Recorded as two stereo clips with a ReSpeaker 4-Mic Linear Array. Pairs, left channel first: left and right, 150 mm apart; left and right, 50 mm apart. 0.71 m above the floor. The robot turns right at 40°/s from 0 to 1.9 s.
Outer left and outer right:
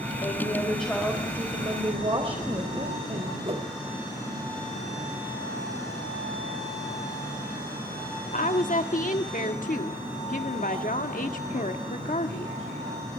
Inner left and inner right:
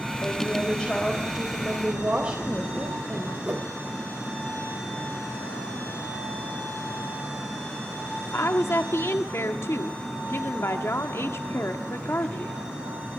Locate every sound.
0.2 s a woman speaking: 150° left, 4 m; by 3.4 s 145° right, 4 m
3.5 s a whoosh: 40° right (ahead or behind), 1.4 m
8.3 s a woman speaking: 65° left (ahead or behind), 1.4 m